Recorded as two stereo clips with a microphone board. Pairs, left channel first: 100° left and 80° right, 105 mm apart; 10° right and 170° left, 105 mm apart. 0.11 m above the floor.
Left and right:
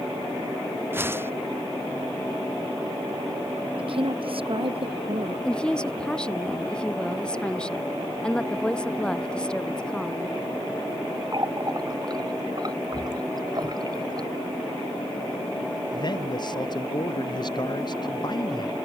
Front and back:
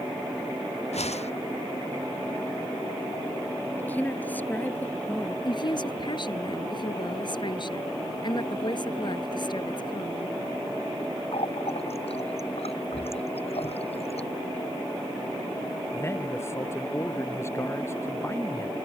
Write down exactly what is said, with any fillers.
I cannot describe the glow. Infuse with passion, then, if you will, this friendship, and let the voice of love disturb its calm. Then the Sultan ordered his guards to bind him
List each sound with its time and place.
0.9 s a whoosh: 10° right
3.8 s a woman speaking: 85° right
5.5 s a woman speaking: 20° left
11.3 s a running tap: 30° right
15.9 s a man speaking: 55° left